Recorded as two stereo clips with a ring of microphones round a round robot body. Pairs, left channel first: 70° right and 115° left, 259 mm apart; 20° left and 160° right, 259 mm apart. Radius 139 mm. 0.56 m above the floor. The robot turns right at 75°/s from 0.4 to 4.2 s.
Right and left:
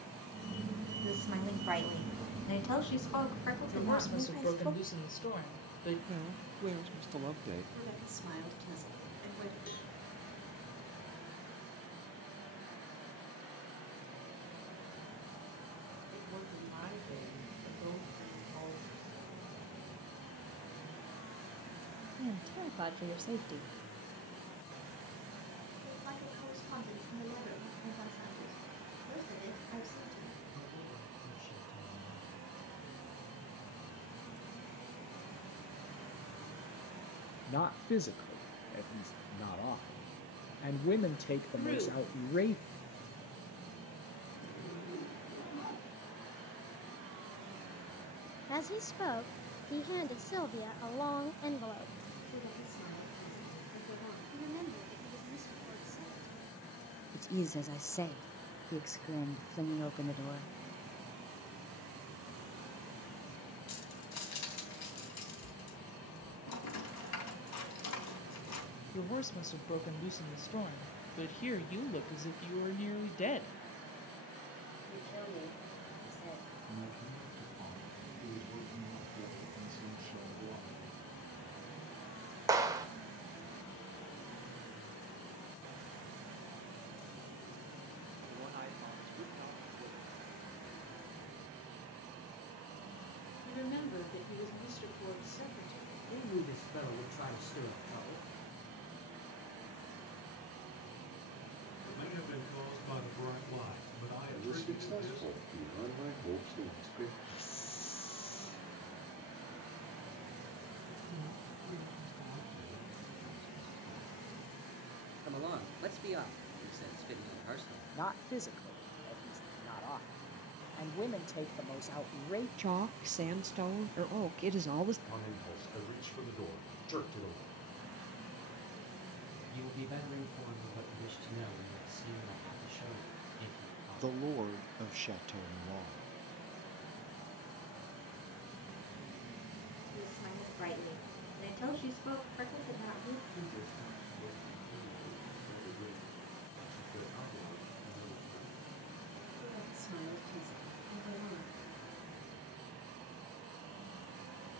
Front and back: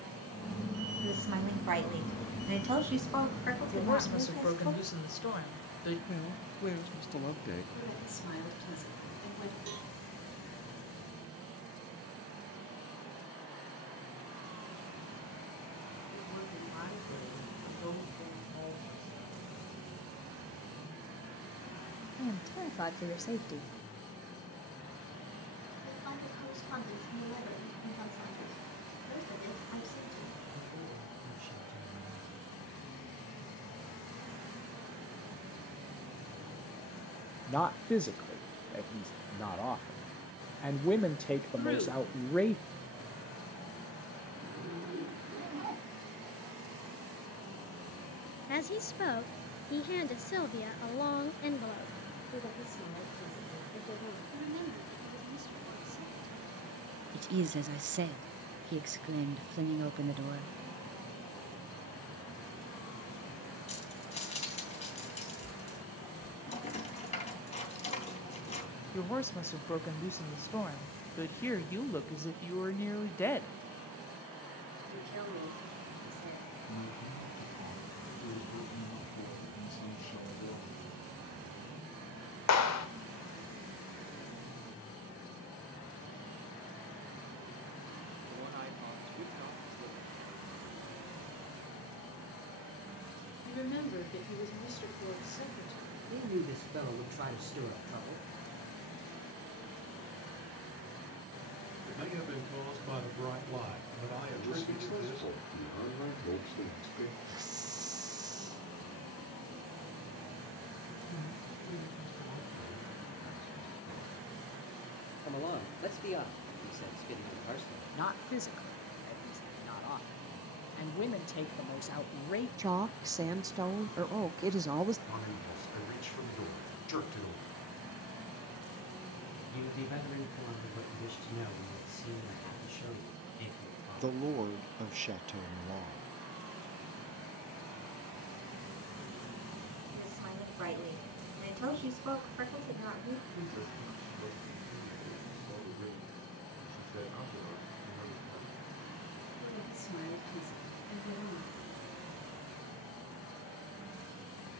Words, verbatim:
He was smiling brightly, and until she spoke, freckles Your horse must have broken loose in the storm. But well, where is Mister Loveday? Rebecca smiled pleasantly and went away. Working wisely, a bold thing all. I am terrified for your safety. You'll find a correspondence in the library from John Sanders. Most of it I've sent him. Not physically, at least not often. And women take the Rude. most outrageous. As he spoke, he handed Sylvia a long envelope. Rebecca smiled pleasantly and went on. He remembered that he had used her for a secretary. It is as I say, he exclaimed, flinging open the door. Your horse must have broken loose in the storm, but here you look as if you were nearly dead. You kill me, he said. Motioning to Tom, who was working in the floor in the same chair below. The one-eyed hawk swooped off his living chair. He remembered that he was Mister Forbes' secretary. He knew this fellow would try to stir up trouble. It may have been caused by the bright light, but I attributed this beyond my hopes the expert. You must be Mister Loveday, asked Missus Forbes. Come along, let's be off, he said, spitting on Carstone. Not physically, at least not often. And women take the most outrageous chalk, sandstone, or oak. It is always on impulse. I reached for the door, jerked it open. You will be better informed of what you wish to know when you have seen what I have to show you, if you will follow. The Lord of Chateau Noir. He was smiling brightly, and until she spoke, Freckles had not realized his attempts must continue to sell the ring, which is that envelope another time. Rebecca smiled pleasantly and went on.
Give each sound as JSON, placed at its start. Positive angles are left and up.
{"t": 1.0, "sound": "a woman speaking", "azimuth_deg": 145, "distance_m": 4.0}
{"t": 3.7, "sound": "a woman speaking", "azimuth_deg": -45, "distance_m": 2.5}
{"t": 6.1, "sound": "a man speaking", "azimuth_deg": 55, "distance_m": 0.8}
{"t": 7.7, "sound": "a woman speaking", "azimuth_deg": 65, "distance_m": 4.5}
{"t": 9.7, "sound": "a cowbell", "azimuth_deg": -125, "distance_m": 3.0}
{"t": 16.1, "sound": "a woman speaking", "azimuth_deg": 60, "distance_m": 3.5}
{"t": 22.2, "sound": "a woman speaking", "azimuth_deg": 75, "distance_m": 1.2}
{"t": 25.8, "sound": "a woman speaking", "azimuth_deg": 50, "distance_m": 7.0}
{"t": 30.5, "sound": "a man speaking", "azimuth_deg": -100, "distance_m": 8.0}
{"t": 37.5, "sound": "a man speaking", "azimuth_deg": -60, "distance_m": 0.7}
{"t": 41.6, "sound": "a woman speaking", "azimuth_deg": -10, "distance_m": 2.5}
{"t": 44.3, "sound": "a zipper", "azimuth_deg": -105, "distance_m": 5.5}
{"t": 48.5, "sound": "a woman speaking", "azimuth_deg": 0, "distance_m": 0.7}
{"t": 52.3, "sound": "a woman speaking", "azimuth_deg": -45, "distance_m": 2.0}
{"t": 54.3, "sound": "a woman speaking", "azimuth_deg": -170, "distance_m": 1.8}
{"t": 57.1, "sound": "a woman speaking", "azimuth_deg": -140, "distance_m": 0.8}
{"t": 63.7, "sound": "keys jangling", "azimuth_deg": -45, "distance_m": 3.5}
{"t": 68.9, "sound": "a woman speaking", "azimuth_deg": -50, "distance_m": 1.1}
{"t": 74.9, "sound": "a woman speaking", "azimuth_deg": -135, "distance_m": 5.0}
{"t": 76.7, "sound": "a man speaking", "azimuth_deg": 50, "distance_m": 7.0}
{"t": 82.5, "sound": "a clap", "azimuth_deg": 35, "distance_m": 2.0}
{"t": 88.3, "sound": "a man speaking", "azimuth_deg": 160, "distance_m": 1.8}
{"t": 93.5, "sound": "a woman speaking", "azimuth_deg": -20, "distance_m": 2.5}
{"t": 96.1, "sound": "a man speaking", "azimuth_deg": -115, "distance_m": 2.5}
{"t": 101.8, "sound": "a man speaking", "azimuth_deg": -95, "distance_m": 4.5}
{"t": 104.3, "sound": "a man speaking", "azimuth_deg": 35, "distance_m": 8.0}
{"t": 107.2, "sound": "a hiss", "azimuth_deg": -105, "distance_m": 1.3}
{"t": 111.1, "sound": "a man speaking", "azimuth_deg": 40, "distance_m": 8.5}
{"t": 115.2, "sound": "a man speaking", "azimuth_deg": 75, "distance_m": 1.9}
{"t": 117.9, "sound": "a man speaking", "azimuth_deg": 5, "distance_m": 0.9}
{"t": 122.6, "sound": "a woman speaking", "azimuth_deg": 140, "distance_m": 0.6}
{"t": 125.1, "sound": "a man speaking", "azimuth_deg": 5, "distance_m": 3.0}
{"t": 129.5, "sound": "a man speaking", "azimuth_deg": 40, "distance_m": 6.0}
{"t": 134.0, "sound": "a man speaking", "azimuth_deg": 160, "distance_m": 0.7}
{"t": 139.9, "sound": "a woman speaking", "azimuth_deg": -130, "distance_m": 7.0}
{"t": 143.3, "sound": "a man speaking", "azimuth_deg": -140, "distance_m": 7.0}
{"t": 149.4, "sound": "a woman speaking", "azimuth_deg": 75, "distance_m": 6.0}